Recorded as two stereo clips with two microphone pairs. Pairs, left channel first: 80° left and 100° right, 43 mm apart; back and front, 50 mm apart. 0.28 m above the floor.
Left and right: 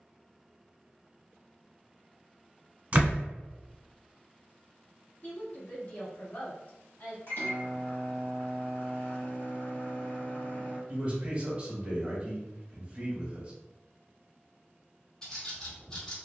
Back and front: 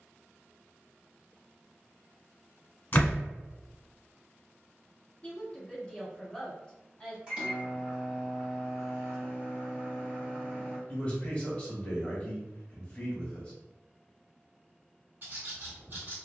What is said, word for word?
He looked a good deal provoked. Uh, You must pace up some day, Ike, and feed with us.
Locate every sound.
2.9 s a door slam: 140° right, 1.4 m
5.2 s a woman speaking: 110° left, 1.7 m
7.3 s a microwave: 70° left, 1.7 m
10.9 s a man speaking: 135° right, 1.4 m
15.2 s a bird: 15° left, 1.9 m